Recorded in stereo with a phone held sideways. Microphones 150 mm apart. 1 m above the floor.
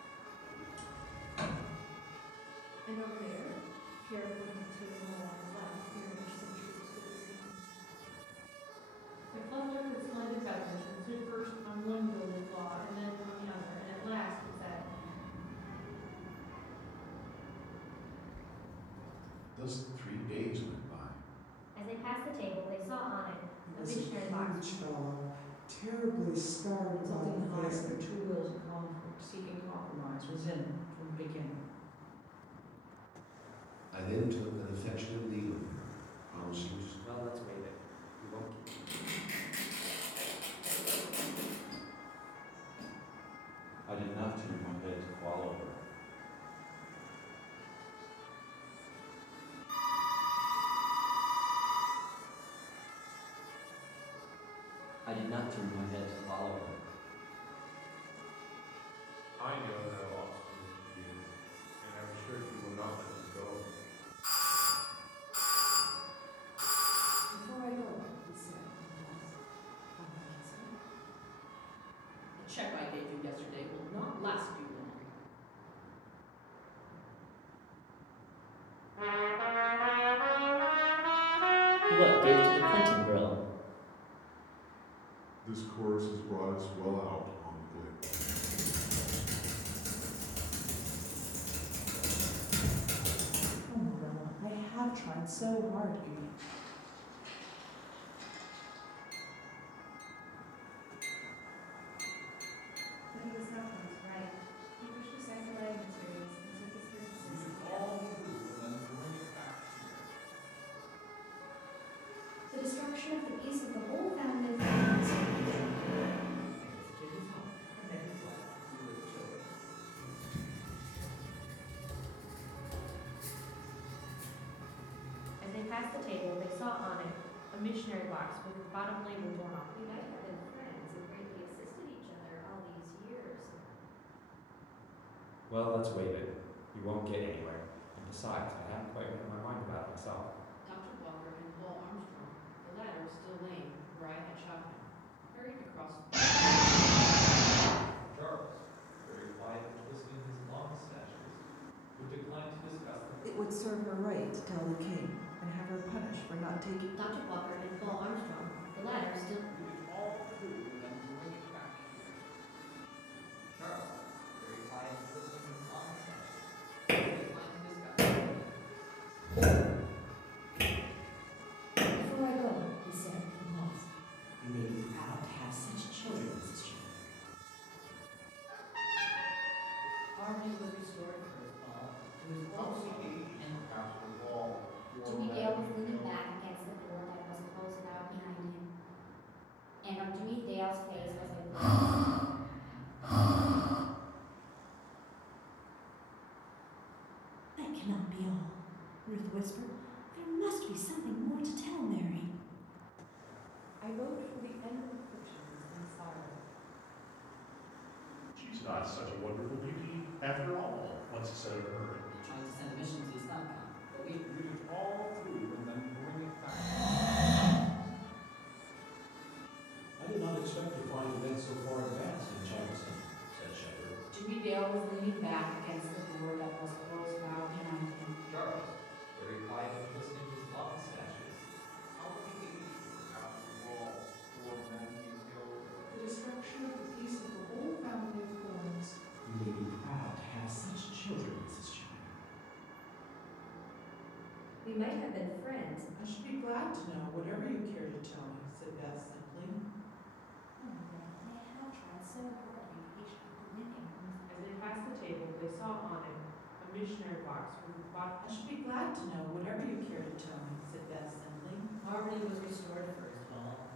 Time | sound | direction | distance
0.4 | a sliding door | 45° right (ahead or behind) | 1.1 m
2.9 | a woman speaking | 55° right (ahead or behind) | 1.2 m
9.3 | a woman speaking | 30° right (ahead or behind) | 1.2 m
14.4 | a child speaking | 75° right (ahead or behind) | 1.3 m
19.6 | a man speaking | 70° right (ahead or behind) | 1.4 m
21.8 | a woman speaking | 15° left (ahead or behind) | 1.4 m
23.7 | a woman speaking | 45° right (ahead or behind) | 0.8 m
27.0 | a woman speaking | 65° right (ahead or behind) | 1.4 m
33.9 | a man speaking | 70° right (ahead or behind) | 1.0 m
37.0 | a man speaking | 5° right (ahead or behind) | 0.7 m
38.7 | tearing paper | 65° left (ahead or behind) | 0.9 m
41.7 | a squeak | 60° right (ahead or behind) | 1.5 m
43.9 | a man speaking | 25° right (ahead or behind) | 1.1 m
49.7 | a phone ringing | 30° left (ahead or behind) | 0.6 m
55.1 | a man speaking | 5° right (ahead or behind) | 0.9 m
59.4 | a man speaking | 20° right (ahead or behind) | 0.5 m
64.2 | a doorbell | 30° left (ahead or behind) | 1.3 m
67.3 | a woman speaking | 15° left (ahead or behind) | 0.7 m
72.4 | a woman speaking | 50° right (ahead or behind) | 0.8 m
79.0 | a trumpet | 30° right (ahead or behind) | 0.5 m
81.9 | a man speaking | 60° right (ahead or behind) | 0.5 m
85.4 | a man speaking | 20° right (ahead or behind) | 0.7 m
88.0 | typing on a keyboard | 45° right (ahead or behind) | 0.9 m
93.7 | a woman speaking | 20° right (ahead or behind) | 0.7 m
96.4 | footsteps | 35° right (ahead or behind) | 1.3 m
99.1 | a clink | 65° left (ahead or behind) | 1.4 m
103.1 | a woman speaking | 60° right (ahead or behind) | 0.5 m
107.2 | a man speaking | 35° right (ahead or behind) | 1.3 m
112.5 | a woman speaking | 65° right (ahead or behind) | 1.7 m
114.6 | knocking | 10° left (ahead or behind) | 0.6 m
116.6 | a man speaking | 35° right (ahead or behind) | 1.2 m
120.0 | writing | 80° left | 1.6 m
125.4 | a woman speaking | 5° left (ahead or behind) | 0.8 m
129.7 | a woman speaking | 45° right (ahead or behind) | 1.9 m
135.5 | a man speaking | 40° left (ahead or behind) | 0.6 m
140.7 | a woman speaking | 55° left (ahead or behind) | 1.5 m
146.1 | a scream | 50° right (ahead or behind) | 1.6 m
148.1 | a man speaking | 55° right (ahead or behind) | 1.8 m
153.2 | a woman speaking | 20° right (ahead or behind) | 0.5 m
157.0 | a woman speaking | 40° right (ahead or behind) | 0.6 m
159.5 | a man speaking | 10° right (ahead or behind) | 0.7 m
163.6 | a man speaking | 5° left (ahead or behind) | 1.0 m
166.9 | a clap | 80° right | 0.9 m
171.9 | a woman speaking | 35° left (ahead or behind) | 0.7 m
174.4 | a woman speaking | 60° right (ahead or behind) | 1.0 m
178.5 | a trumpet | 35° right (ahead or behind) | 1.1 m
180.2 | a man speaking | 50° left (ahead or behind) | 1.4 m
182.6 | a man speaking | 55° left (ahead or behind) | 1.1 m
185.1 | a woman speaking | 25° right (ahead or behind) | 1.1 m
190.9 | breathing | centre (ahead or behind) | 0.8 m
197.6 | a woman speaking | 55° right (ahead or behind) | 0.6 m
203.8 | a woman speaking | 15° right (ahead or behind) | 0.5 m
208.4 | a man speaking | 25° left (ahead or behind) | 0.8 m
212.1 | a man speaking | 70° right (ahead or behind) | 1.6 m
214.3 | a man speaking | 25° left (ahead or behind) | 0.6 m
216.5 | snoring | 25° left (ahead or behind) | 0.9 m
220.0 | a man speaking | 45° left (ahead or behind) | 1.0 m
224.1 | a woman speaking | 65° right (ahead or behind) | 1.4 m
228.3 | a man speaking | 70° right (ahead or behind) | 1.9 m
232.0 | a man speaking | 5° right (ahead or behind) | 1.2 m
235.9 | a woman speaking | 30° left (ahead or behind) | 1.8 m
239.2 | a woman speaking | 30° left (ahead or behind) | 0.9 m
244.6 | a woman speaking | 65° left (ahead or behind) | 1.4 m
245.9 | a woman speaking | 70° left (ahead or behind) | 1.1 m
250.6 | a woman speaking | 85° left | 1.5 m
254.3 | a woman speaking | 30° left (ahead or behind) | 0.9 m
258.2 | a woman speaking | 55° right (ahead or behind) | 1.2 m
261.8 | a man speaking | 70° right (ahead or behind) | 1.6 m